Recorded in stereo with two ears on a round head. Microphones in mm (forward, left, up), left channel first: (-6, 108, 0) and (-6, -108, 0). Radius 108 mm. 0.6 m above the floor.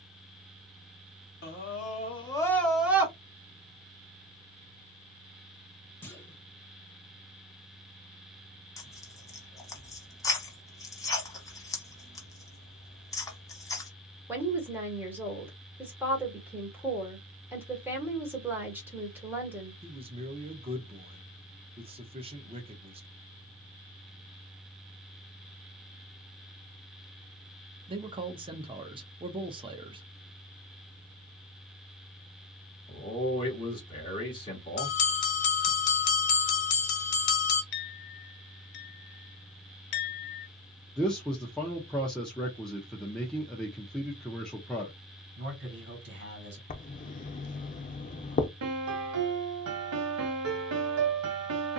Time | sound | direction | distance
1.4 | a scream | 45° left (ahead or behind) | 1.3 m
6.0 | a clunk | 10° left (ahead or behind) | 1.1 m
8.8 | tearing paper | 15° left (ahead or behind) | 0.8 m
14.3 | a woman speaking | 10° right (ahead or behind) | 1.4 m
19.8 | a man speaking | 25° right (ahead or behind) | 0.9 m
27.9 | a man speaking | 20° right (ahead or behind) | 0.5 m
32.9 | a man speaking | 20° left (ahead or behind) | 1.8 m
34.8 | a bell | 80° left | 1.0 m
37.7 | a clink | 45° left (ahead or behind) | 0.6 m
41.0 | a man speaking | 5° left (ahead or behind) | 0.7 m
45.4 | a man speaking | 45° right (ahead or behind) | 1.8 m
46.7 | writing | 35° left (ahead or behind) | 0.5 m
48.6 | a piano | 65° right (ahead or behind) | 0.8 m